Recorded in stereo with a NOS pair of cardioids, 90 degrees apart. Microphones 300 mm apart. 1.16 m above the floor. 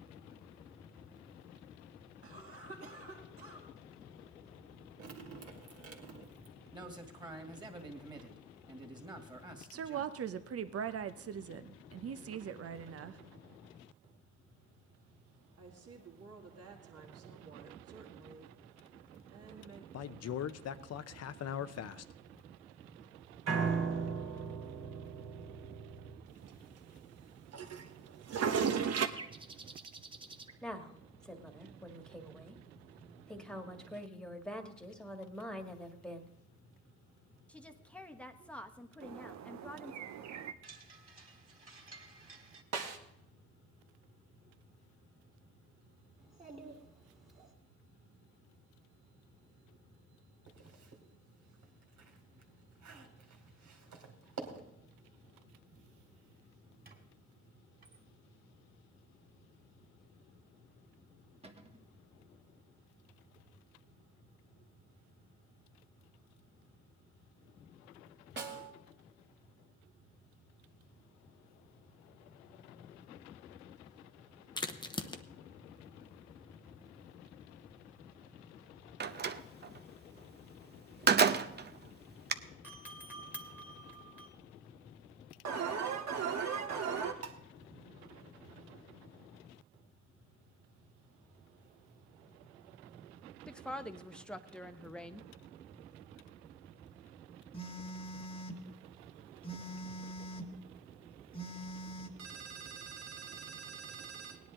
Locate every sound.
2.2 s a cough: 50° right, 2.5 m
5.0 s dripping: 50° right, 2.0 m
6.7 s a man speaking: 15° right, 2.5 m
9.7 s a woman speaking: 50° right, 0.8 m
15.6 s a woman speaking: 50° right, 2.0 m
19.9 s a man speaking: 55° left, 0.8 m
23.5 s a piano: 60° right, 2.5 m
26.3 s a toilet flushing: 55° right, 1.1 m
29.2 s a bird: 15° right, 1.0 m
30.6 s a woman speaking: 5° left, 1.7 m
37.5 s a woman speaking: 5° left, 1.2 m
39.0 s a bird: 70° right, 0.8 m
40.6 s a chime: 25° right, 3 m
42.7 s a snare drum: 55° right, 1.5 m
46.2 s a child speaking: 15° right, 2 m
50.5 s a zipper: 70° right, 2.5 m
56.9 s a squeak: 30° right, 2.5 m
61.4 s a cupboard door: 20° right, 1.3 m
68.4 s a snare drum: 35° right, 2.5 m
74.6 s a crack: 15° left, 0.9 m
79.0 s a door slam: 35° right, 0.7 m
82.6 s a doorbell: 5° right, 1.9 m
85.5 s an alarm: 65° right, 1.6 m
87.2 s dishes clattering: 50° right, 1.0 m
93.5 s a woman speaking: 5° left, 0.8 m
97.5 s a phone buzzing: 20° left, 1.3 m
102.2 s a ringtone: 65° right, 1.4 m